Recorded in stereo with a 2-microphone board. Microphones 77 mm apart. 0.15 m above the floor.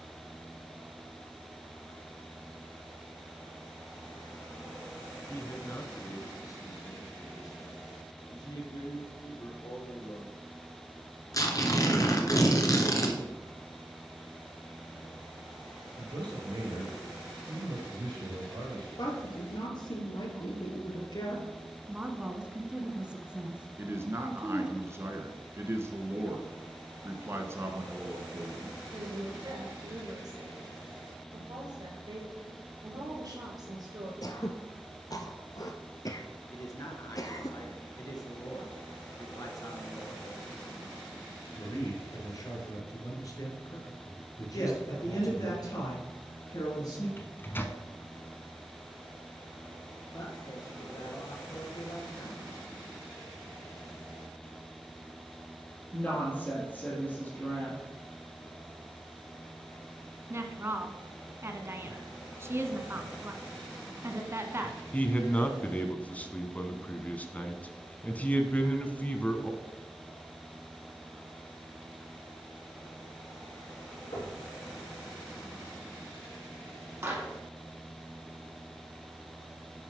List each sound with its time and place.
5.3 s a man speaking: 25° left (ahead or behind), 1.4 m; by 10.4 s 60° left (ahead or behind), 5.5 m
11.3 s tearing paper: 45° left (ahead or behind), 1.8 m
16.0 s a man speaking: 70° right (ahead or behind), 5 m
19.0 s a woman speaking: 65° left (ahead or behind), 3 m
21.9 s a woman speaking: 10° right (ahead or behind), 1.2 m
23.8 s a man speaking: 35° right (ahead or behind), 1.5 m
28.9 s a woman speaking: 50° right (ahead or behind), 4.5 m
34.2 s throat clearing: 50° left (ahead or behind), 1.1 m
36.5 s a man speaking: 45° left (ahead or behind), 2.5 m
41.5 s a man speaking: 50° left (ahead or behind), 3 m
44.5 s a man speaking: 55° left (ahead or behind), 3 m
47.2 s a microwave: 30° left (ahead or behind), 0.9 m
50.1 s a man speaking: 60° left (ahead or behind), 3 m
55.9 s a woman speaking: 20° left (ahead or behind), 3 m
60.3 s a woman speaking: 30° right (ahead or behind), 1.2 m
64.9 s a man speaking: 20° left (ahead or behind), 1.1 m
74.1 s knocking: 80° left, 5.5 m
77.0 s a clap: 30° right (ahead or behind), 5 m